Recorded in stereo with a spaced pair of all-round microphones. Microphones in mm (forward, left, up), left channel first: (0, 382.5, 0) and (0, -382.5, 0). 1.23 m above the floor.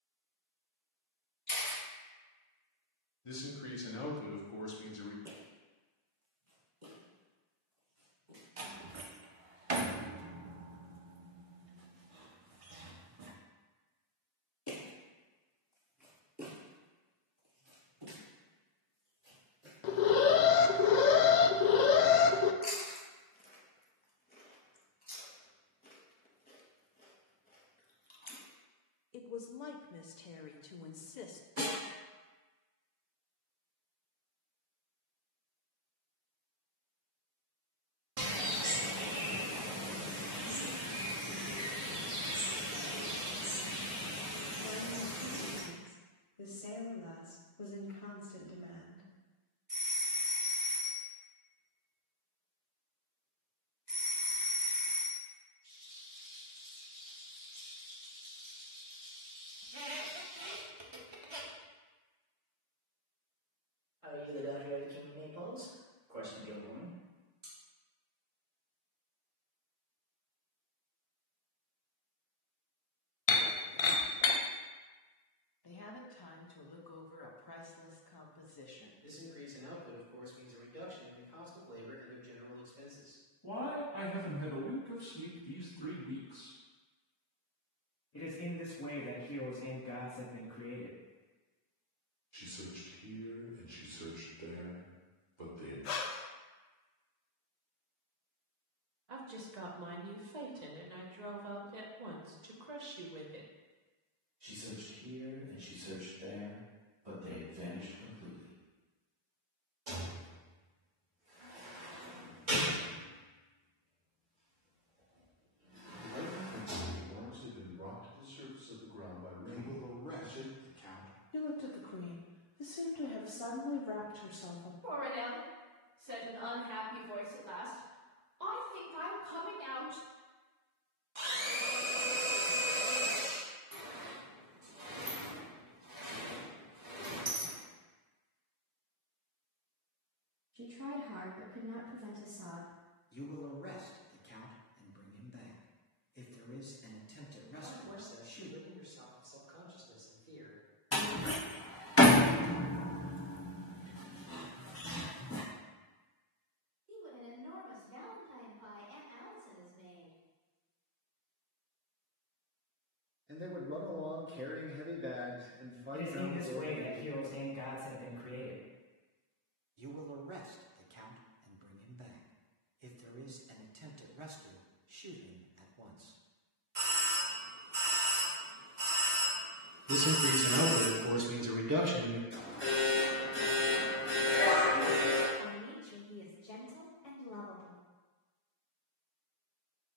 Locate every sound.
1.5 s a camera shutter: 55° left (ahead or behind), 1.5 m
3.2 s a man speaking: 45° left (ahead or behind), 0.7 m
5.2 s footsteps: 15° right (ahead or behind), 1.3 m; by 8.5 s 70° right (ahead or behind), 3 m
8.6 s a door slam: 50° right (ahead or behind), 0.6 m
14.7 s footsteps: 30° left (ahead or behind), 1.5 m; by 19.7 s 60° right (ahead or behind), 2.5 m
19.8 s an alarm: 70° left (ahead or behind), 0.5 m
22.6 s chewing: 15° left (ahead or behind), 0.6 m
29.1 s a woman speaking: 70° left (ahead or behind), 0.6 m
31.6 s a snare drum: 35° left (ahead or behind), 1.4 m
38.2 s a bird: 55° right (ahead or behind), 1.0 m
44.6 s a woman speaking: 45° left (ahead or behind), 0.8 m
49.7 s a doorbell: 60° right (ahead or behind), 2 m
55.6 s a rattle: 75° right (ahead or behind), 1.8 m
59.6 s a squeak: 40° right (ahead or behind), 0.6 m
64.0 s a man speaking: 85° right, 1.5 m
67.4 s cutlery clinking: 75° right (ahead or behind), 1.4 m
73.3 s breaking glass: 50° left (ahead or behind), 0.6 m
75.6 s a woman speaking: 35° left (ahead or behind), 0.6 m
79.0 s a man speaking: 85° right, 1.5 m
83.4 s a man speaking: 30° left (ahead or behind), 1.3 m
88.1 s a man speaking: 25° left (ahead or behind), 0.7 m
92.3 s a man speaking: 65° right (ahead or behind), 1.4 m
95.8 s breathing: 60° left (ahead or behind), 0.5 m
99.1 s a woman speaking: 65° right (ahead or behind), 0.9 m
104.4 s a man speaking: 60° right (ahead or behind), 2.0 m
109.9 s a rattle: 80° right, 1.7 m
116.0 s a man speaking: 75° right (ahead or behind), 2 m
119.5 s a man speaking: 5° left (ahead or behind), 0.9 m
121.3 s a woman speaking: 45° left (ahead or behind), 0.5 m
124.8 s a woman speaking: 65° right (ahead or behind), 1.4 m
131.2 s a blender: 40° right (ahead or behind), 1.2 m
133.7 s a sliding door: 60° right (ahead or behind), 1.1 m
140.6 s a woman speaking: 25° right (ahead or behind), 0.6 m
143.1 s a man speaking: 15° left (ahead or behind), 0.8 m
147.5 s a man speaking: 75° right (ahead or behind), 1.3 m
150.9 s a door slam: 20° left (ahead or behind), 0.7 m
156.9 s a woman speaking: 75° right (ahead or behind), 1.7 m
163.3 s a man speaking: 15° right (ahead or behind), 0.8 m
165.9 s a man speaking: 65° left (ahead or behind), 1.2 m
169.8 s a man speaking: 45° right (ahead or behind), 0.6 m
176.8 s a doorbell: 45° right (ahead or behind), 0.8 m
179.9 s a man speaking: 25° right (ahead or behind), 0.6 m
182.3 s an alarm: 15° left (ahead or behind), 0.7 m
185.4 s a woman speaking: 50° left (ahead or behind), 0.7 m